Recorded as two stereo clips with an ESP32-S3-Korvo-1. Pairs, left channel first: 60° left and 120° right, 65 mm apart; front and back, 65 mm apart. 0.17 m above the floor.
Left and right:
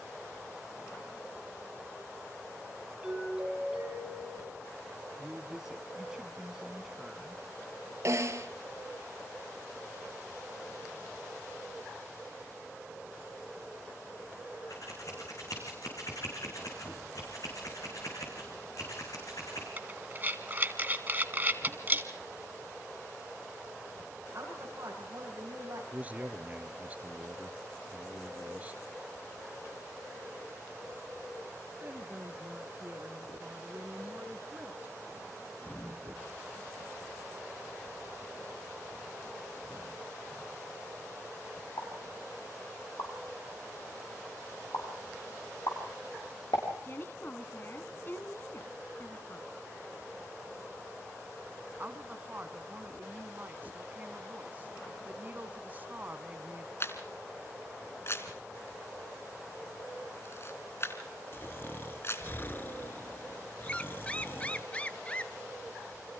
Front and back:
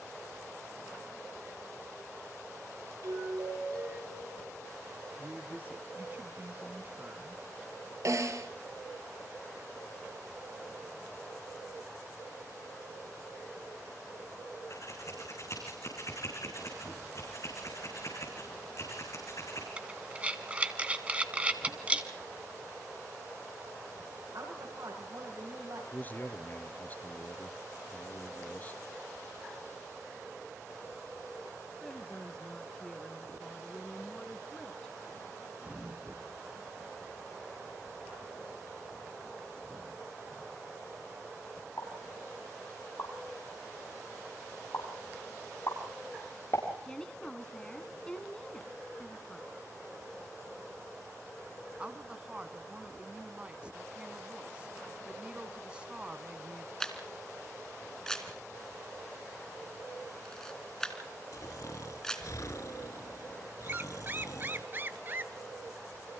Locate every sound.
3.0 s a doorbell: 165° left, 6 m
5.2 s a man speaking: 170° left, 1.6 m
8.1 s a snare drum: 150° right, 1.9 m
14.7 s scissors: 35° left, 5.5 m
19.8 s breathing: 135° right, 1.4 m
24.3 s a woman speaking: 165° right, 9 m
25.9 s a man speaking: 55° right, 2 m
31.8 s a woman speaking: 75° right, 1.8 m
35.6 s a sliding door: 115° left, 1.6 m
41.8 s a pop: 40° left, 6.5 m
46.8 s a woman speaking: 70° left, 1.4 m
51.8 s a woman speaking: 130° right, 1.6 m
56.8 s a camera shutter: 80° left, 2.5 m
61.3 s snoring: 15° left, 0.7 m
63.6 s a squeak: 130° left, 0.9 m